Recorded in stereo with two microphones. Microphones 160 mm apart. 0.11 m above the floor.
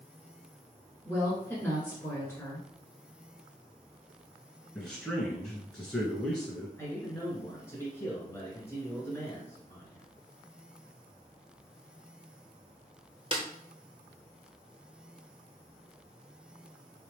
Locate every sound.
1.1 s a woman speaking: 10° left (ahead or behind), 1.1 m
4.8 s a man speaking: 5° left (ahead or behind), 1.6 m
6.8 s a man speaking: 15° left (ahead or behind), 1.5 m
13.3 s a snare drum: 35° right (ahead or behind), 0.7 m